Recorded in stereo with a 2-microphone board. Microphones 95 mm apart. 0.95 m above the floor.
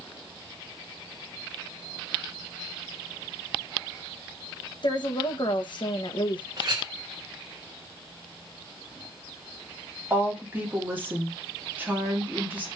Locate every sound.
4.8 s a woman speaking: 55° left (ahead or behind), 0.7 m
6.6 s a clink: 50° right (ahead or behind), 1.7 m
10.1 s a woman speaking: 20° right (ahead or behind), 1.3 m